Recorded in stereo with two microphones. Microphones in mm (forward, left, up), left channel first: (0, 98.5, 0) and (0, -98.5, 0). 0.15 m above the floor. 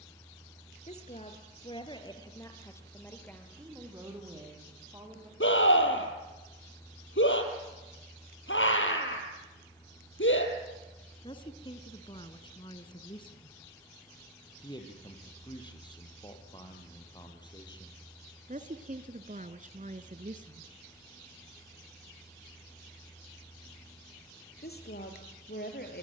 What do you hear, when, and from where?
0.9 s a woman speaking: 35° left (ahead or behind), 3 m; by 3.5 s 5° left (ahead or behind), 4 m
3.6 s a woman speaking: 15° right (ahead or behind), 6 m
5.4 s a scream: 70° left (ahead or behind), 4 m
11.2 s a woman speaking: 25° left (ahead or behind), 2.0 m
14.6 s a man speaking: 20° left (ahead or behind), 4 m
18.5 s a woman speaking: 40° right (ahead or behind), 1.5 m
24.6 s a woman speaking: 50° left (ahead or behind), 3.5 m